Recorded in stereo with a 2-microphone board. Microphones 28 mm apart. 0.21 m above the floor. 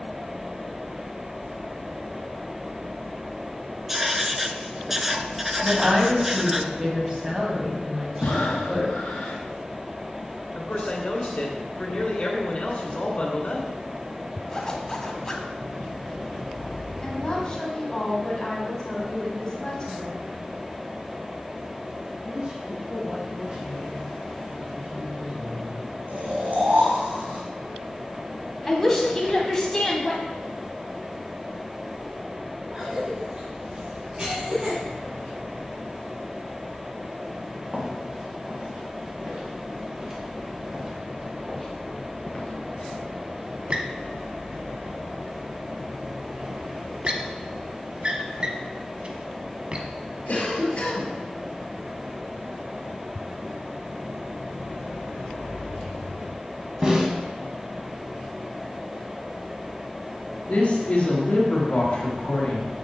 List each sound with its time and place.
3.9 s writing: 10° right (ahead or behind), 0.6 m
5.6 s a woman speaking: 20° right (ahead or behind), 1.4 m
8.2 s breathing: 80° left, 1.4 m
10.6 s a man speaking: 55° left (ahead or behind), 2 m
14.5 s a zipper: 25° left (ahead or behind), 1.4 m
17.0 s a woman speaking: 20° left (ahead or behind), 1.7 m
22.2 s a man speaking: 25° right (ahead or behind), 3 m
26.1 s snoring: 85° right, 4 m
28.7 s a woman speaking: 15° left (ahead or behind), 1.0 m
32.7 s a cough: 25° right (ahead or behind), 2.5 m
37.7 s footsteps: 40° right (ahead or behind), 3.5 m; by 43.0 s 45° left (ahead or behind), 1.3 m
43.7 s a squeak: 40° right (ahead or behind), 0.8 m
50.3 s a cough: 50° left (ahead or behind), 1.6 m
56.8 s a snare drum: 25° right (ahead or behind), 1.4 m
60.5 s a man speaking: 50° left (ahead or behind), 1.9 m